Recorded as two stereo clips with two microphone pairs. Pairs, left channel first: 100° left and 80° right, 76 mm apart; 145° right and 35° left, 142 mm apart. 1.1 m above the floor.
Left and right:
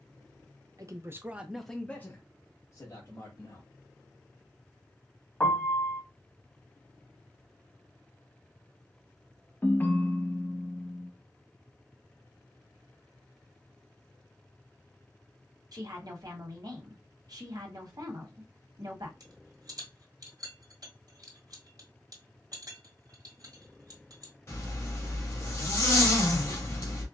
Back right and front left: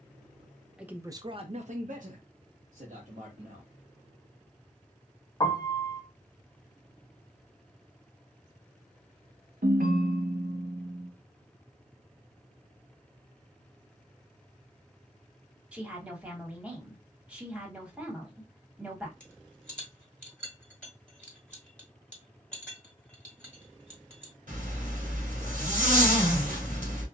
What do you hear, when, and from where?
0.8 s a man speaking: 50° right, 0.6 m; by 3.7 s 65° left, 1.7 m
5.4 s a piano: 160° left, 0.9 m
9.6 s a ringtone: 35° left, 0.6 m
15.7 s a woman speaking: 45° right, 1.2 m
19.2 s a rattle: 65° right, 1.5 m
24.5 s a zipper: 55° left, 1.9 m